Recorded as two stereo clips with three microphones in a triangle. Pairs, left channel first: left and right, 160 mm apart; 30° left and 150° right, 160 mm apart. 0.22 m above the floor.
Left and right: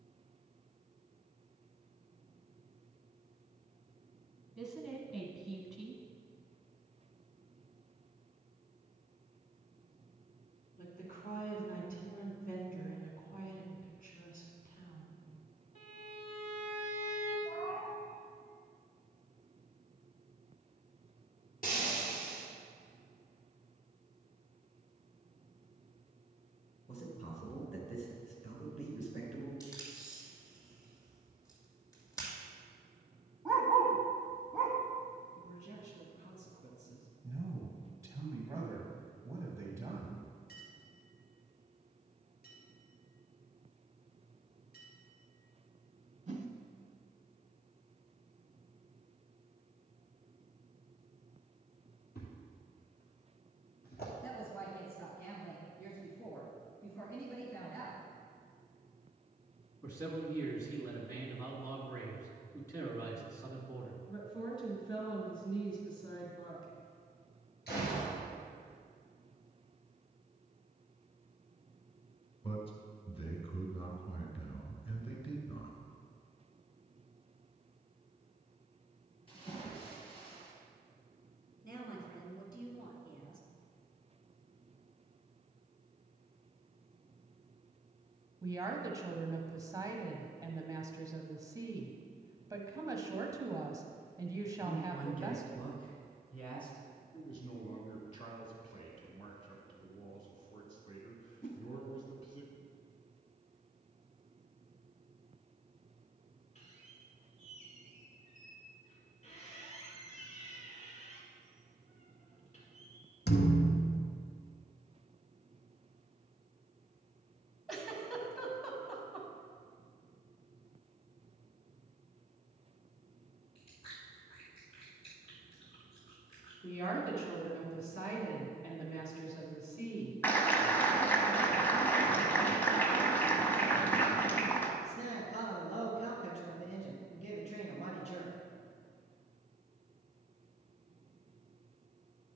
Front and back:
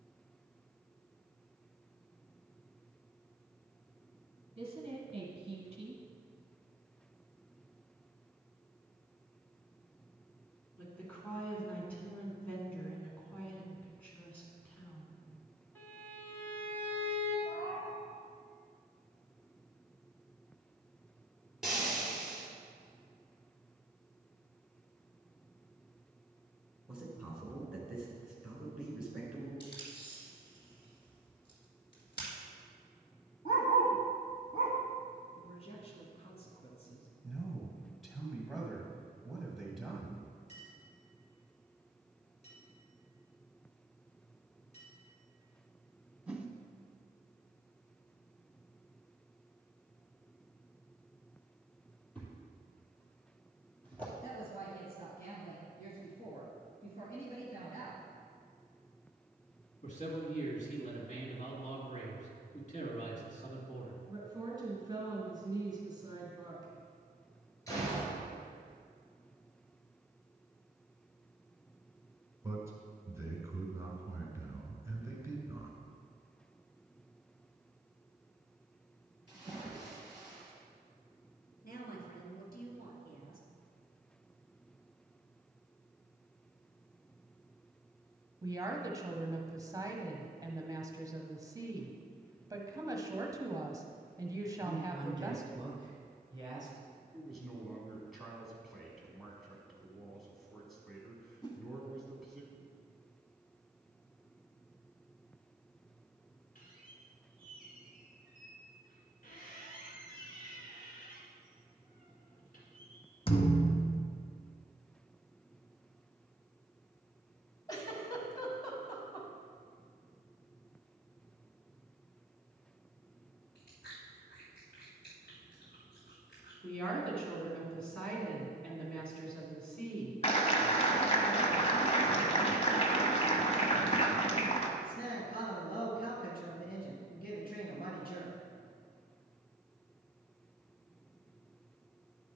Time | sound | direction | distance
4.6 | a woman speaking | 175° right | 1.2 m
10.8 | a woman speaking | 110° left | 2.5 m
15.8 | a violin | 105° left | 1.4 m
17.4 | a cat meowing | 40° left | 2 m
21.6 | frying | 125° left | 2 m
26.9 | a man speaking | 125° left | 3 m
29.6 | tape being pulled | 20° left | 2 m
33.5 | a dog barking | straight ahead | 2 m
35.4 | a man speaking | 70° left | 1.6 m
37.2 | a man speaking | 60° right | 1.5 m
40.5 | a clink | 80° left | 2.5 m
46.3 | a whoosh | 70° right | 0.8 m
52.1 | a thud | 110° left | 2.5 m
54.2 | a woman speaking | 15° left | 3 m
59.8 | a man speaking | 25° left | 2.5 m
64.1 | a woman speaking | 150° left | 1.9 m
67.7 | a gunshot | 100° left | 3 m
72.4 | a man speaking | 140° left | 1.8 m
79.3 | a splash | 150° left | 2.5 m
81.6 | a woman speaking | 25° left | 2.5 m
88.4 | a woman speaking | 120° right | 1.0 m
94.6 | a man speaking | 150° left | 2.5 m
97.1 | a man speaking | 120° left | 1.3 m
101.4 | a whoosh | 85° left | 0.9 m
106.5 | a squeak | 50° left | 1.9 m
113.3 | a thud | 85° left | 0.8 m
117.7 | a giggle | straight ahead | 1.3 m
123.5 | chewing | 35° left | 2.5 m
126.6 | a woman speaking | 115° left | 2.5 m
130.2 | a clap | 20° left | 0.9 m
134.8 | a man speaking | 45° left | 2 m